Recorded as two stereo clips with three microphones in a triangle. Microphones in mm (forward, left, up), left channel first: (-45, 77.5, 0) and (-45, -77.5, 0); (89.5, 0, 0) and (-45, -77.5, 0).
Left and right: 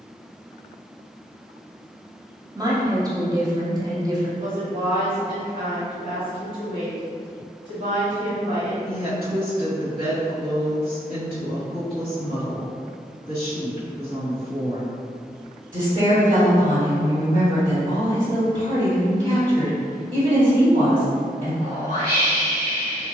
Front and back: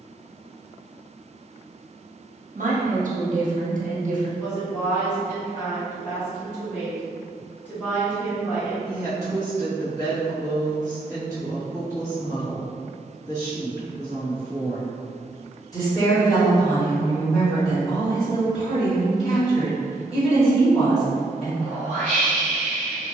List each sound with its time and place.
2.5 s a woman speaking: 150° right, 0.8 m
4.4 s a woman speaking: 50° right, 1.7 m
8.8 s a woman speaking: 80° right, 1.8 m
15.7 s a woman speaking: 60° right, 1.9 m
21.6 s a whoosh: 110° right, 1.5 m